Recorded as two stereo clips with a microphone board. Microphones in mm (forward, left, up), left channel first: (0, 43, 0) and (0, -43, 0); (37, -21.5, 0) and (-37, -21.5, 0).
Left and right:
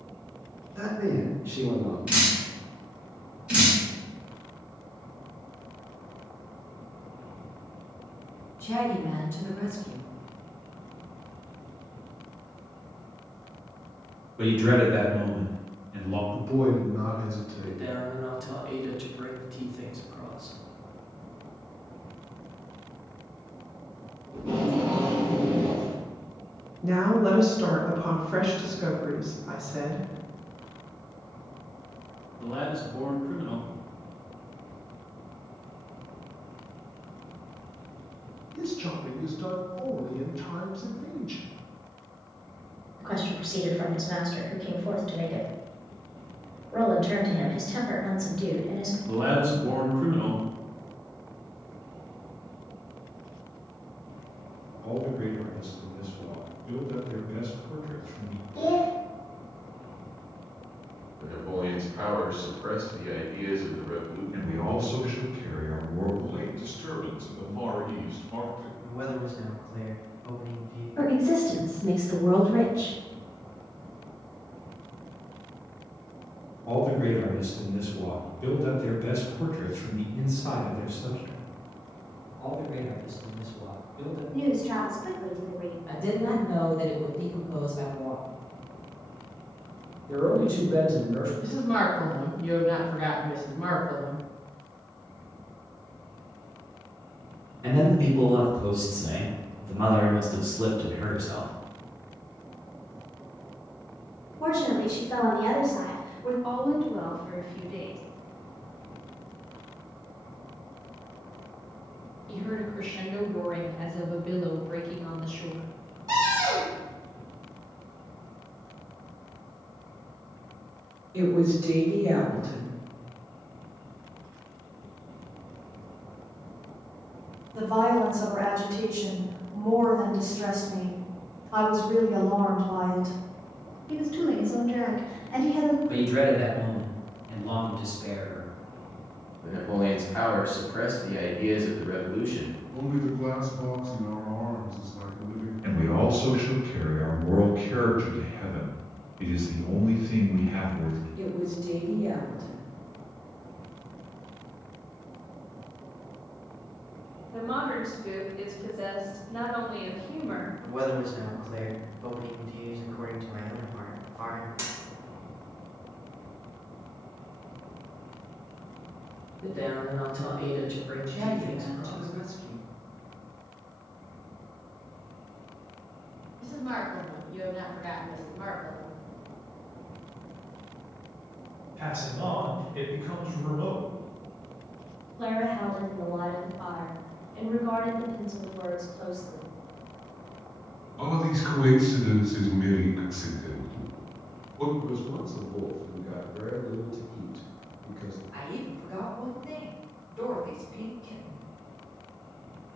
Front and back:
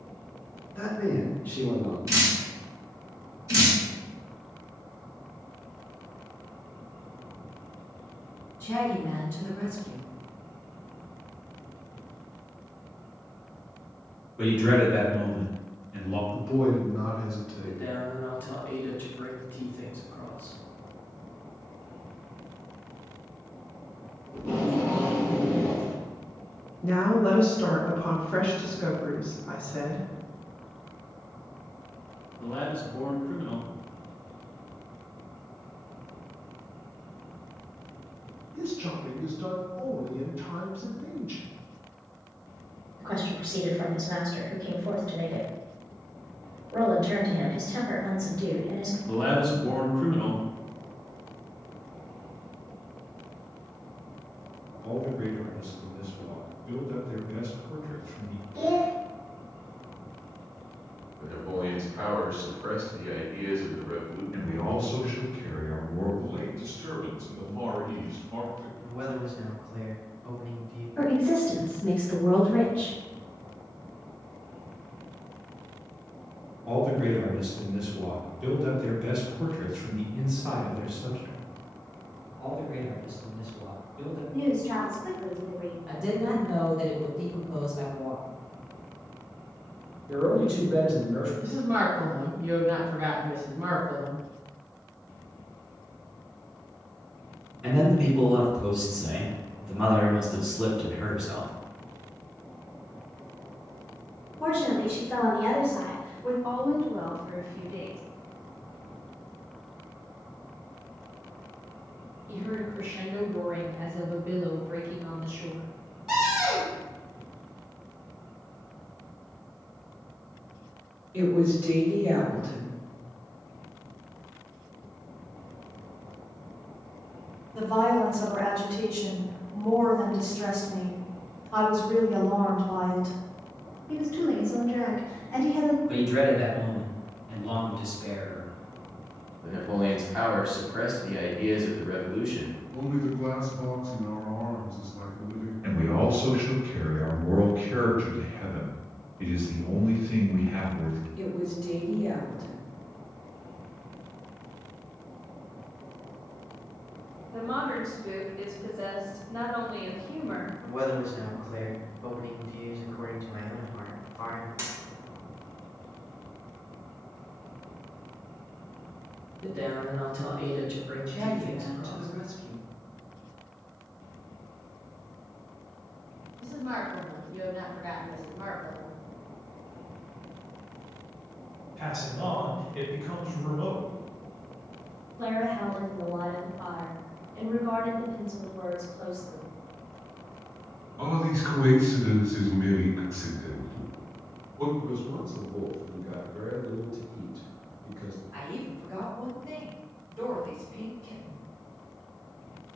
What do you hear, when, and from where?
0.8 s a man speaking: 45° right, 0.8 m
2.1 s dripping: 160° right, 1.3 m
8.6 s a woman speaking: 45° left, 0.9 m
14.4 s a man speaking: 135° right, 1.2 m
16.3 s a man speaking: 100° right, 1.7 m
17.6 s a man speaking: straight ahead, 0.7 m
24.3 s tape being pulled: 40° left, 1.4 m
26.8 s a woman speaking: 10° right, 0.7 m
32.4 s a man speaking: 25° left, 0.7 m
38.5 s a man speaking: 165° left, 0.9 m
43.0 s a woman speaking: 175° left, 1.4 m
49.1 s a man speaking: 75° right, 0.7 m
54.8 s a man speaking: 165° right, 1.4 m
58.5 s a child speaking: 150° left, 1.0 m
61.2 s a man speaking: 140° right, 1.3 m
64.3 s a man speaking: 70° right, 0.8 m
66.2 s a man speaking: 150° right, 1.2 m
68.8 s a man speaking: 120° left, 0.9 m
71.0 s a woman speaking: 65° left, 0.9 m
76.7 s a man speaking: 105° left, 0.8 m
82.4 s a man speaking: 120° right, 1.6 m
84.3 s a woman speaking: 170° right, 1.7 m
85.9 s a woman speaking: 115° left, 0.8 m
90.1 s a man speaking: 110° right, 1.7 m
91.4 s a woman speaking: 160° left, 0.8 m
97.6 s a man speaking: 105° right, 1.8 m
104.4 s a woman speaking: 75° left, 0.8 m
106.4 s a woman speaking: 175° right, 0.9 m
112.3 s a woman speaking: 165° left, 0.8 m
116.1 s a cupboard door: 100° right, 1.6 m
121.1 s a woman speaking: 130° right, 1.4 m
127.5 s a woman speaking: 95° right, 1.1 m
133.9 s a woman speaking: 30° left, 1.1 m
135.9 s a man speaking: 100° left, 1.7 m
139.4 s a man speaking: 110° left, 0.8 m
142.7 s a man speaking: 165° right, 1.5 m
145.6 s a man speaking: 145° right, 1.2 m
151.2 s a woman speaking: 80° right, 1.2 m
157.3 s a woman speaking: straight behind, 1.2 m
160.6 s a man speaking: 25° right, 1.0 m
164.6 s a dropped coin: 135° right, 0.6 m
169.4 s a man speaking: 130° left, 0.9 m
171.1 s a woman speaking: 110° right, 1.1 m
176.4 s a woman speaking: straight behind, 1.1 m
181.8 s a man speaking: 85° right, 1.1 m
185.2 s a woman speaking: 170° left, 1.5 m
191.0 s a man speaking: straight behind, 1.8 m
194.8 s a man speaking: 175° left, 1.4 m
198.3 s a woman speaking: 170° right, 1.8 m